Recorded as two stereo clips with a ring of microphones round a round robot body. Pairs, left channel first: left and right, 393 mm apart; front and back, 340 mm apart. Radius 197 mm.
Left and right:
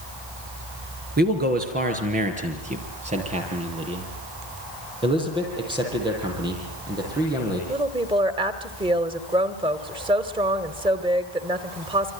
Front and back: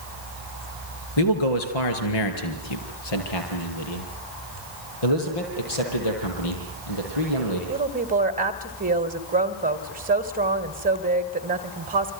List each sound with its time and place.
1.2 s a man speaking: 25° right, 4 m; by 7.6 s 10° right, 9.5 m
7.7 s a woman speaking: 150° right, 1.4 m